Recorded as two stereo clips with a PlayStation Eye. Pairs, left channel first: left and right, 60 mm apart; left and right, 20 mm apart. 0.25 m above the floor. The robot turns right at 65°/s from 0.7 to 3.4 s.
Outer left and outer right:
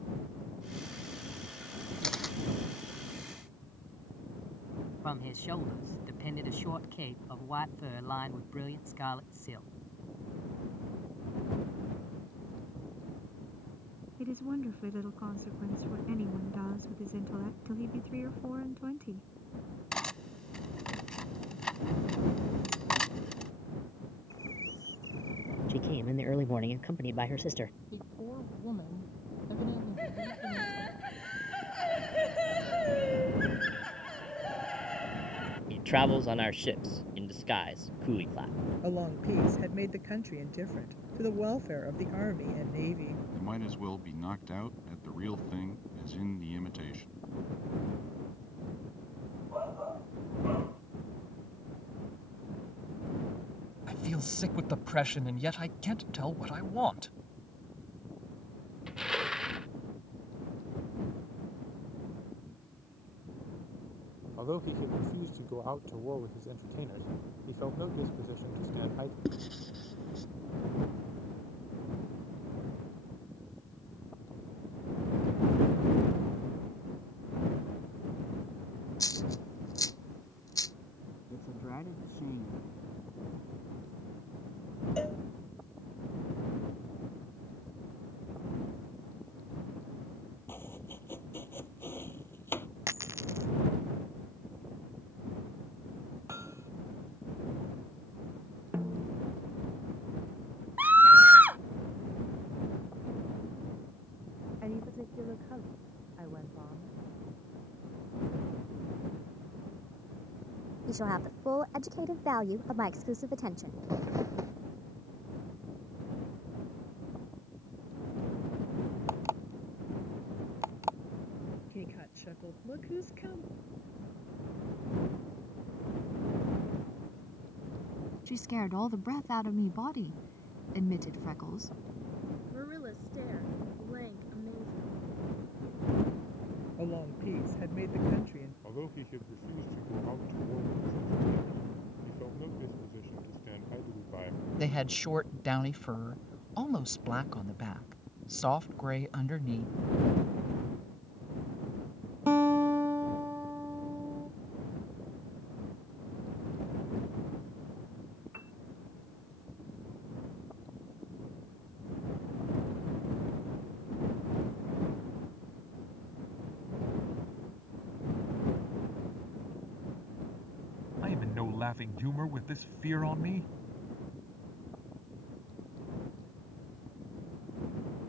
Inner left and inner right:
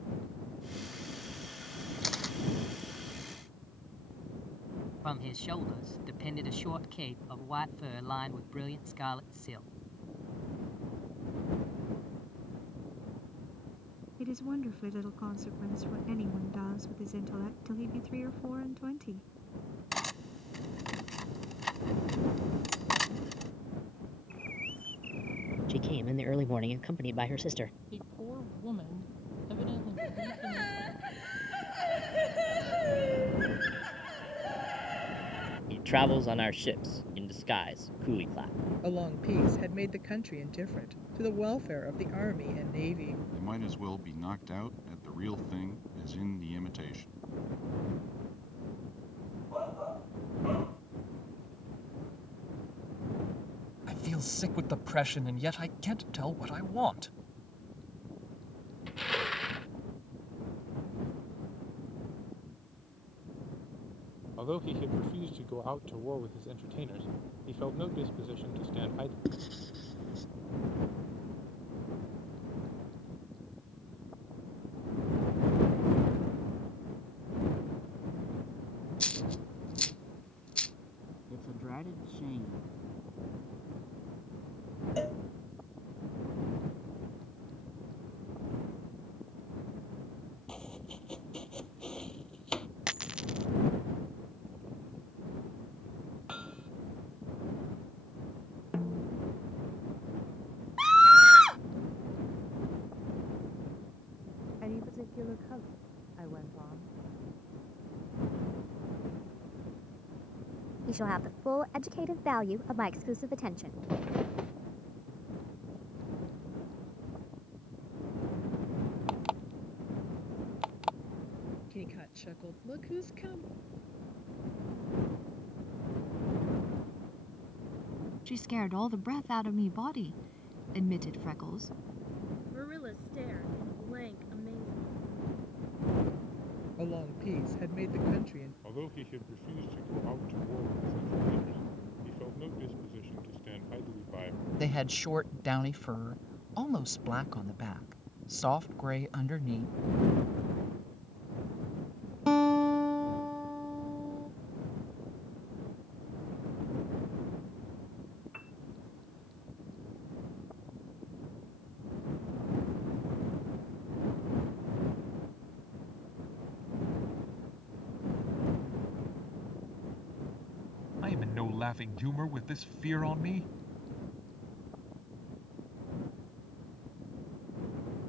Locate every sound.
2.0 s a camera shutter: 15° left (ahead or behind); by 2.4 s 5° right (ahead or behind)
5.0 s a man speaking: 40° left (ahead or behind)
14.2 s a woman speaking: 35° right (ahead or behind)
19.9 s cutlery clinking: 15° left (ahead or behind)
24.3 s a bird: 85° left
25.7 s a man speaking: 40° left (ahead or behind)
27.9 s a woman speaking: 65° left (ahead or behind)
30.0 s laughter: 10° left (ahead or behind)
35.7 s a man speaking: 10° right (ahead or behind)
38.8 s a woman speaking: 50° right (ahead or behind)
43.3 s a man speaking: 15° left (ahead or behind)
49.5 s a shout: 35° right (ahead or behind)
53.9 s a man speaking: 10° left (ahead or behind)
58.9 s crushing: 5° right (ahead or behind)
64.4 s a man speaking: 60° right (ahead or behind)
69.2 s writing: 5° left (ahead or behind)
79.0 s a dropped coin: 70° left (ahead or behind)
81.3 s a man speaking: 50° left (ahead or behind)
85.0 s a cowbell: 15° left (ahead or behind)
90.5 s chopping: 40° left (ahead or behind)
92.9 s a dropped coin: 50° right (ahead or behind)
96.3 s hammering: 55° right (ahead or behind)
98.7 s a snare drum: 35° right (ahead or behind)
100.8 s a scream: 35° right (ahead or behind)
104.6 s a woman speaking: 30° right (ahead or behind)
110.9 s a woman speaking: 75° right (ahead or behind)
113.8 s crumpling: 60° right (ahead or behind)
119.1 s an alarm clock: 50° right (ahead or behind)
121.7 s a woman speaking: 40° left (ahead or behind)
128.3 s a woman speaking: 60° left (ahead or behind)
132.5 s a woman speaking: 70° right (ahead or behind)
136.8 s a woman speaking: 40° left (ahead or behind)
138.6 s a man speaking: 55° left (ahead or behind)
144.6 s a woman speaking: 5° left (ahead or behind)
152.3 s a guitar: 40° right (ahead or behind)
158.3 s a piano: 45° right (ahead or behind)
171.0 s a man speaking: 40° right (ahead or behind)